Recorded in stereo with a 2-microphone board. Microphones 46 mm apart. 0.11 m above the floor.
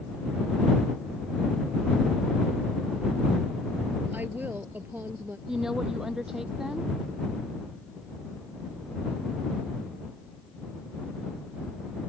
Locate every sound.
4.1 s a woman speaking: 40° right (ahead or behind)
5.5 s a woman speaking: 15° right (ahead or behind)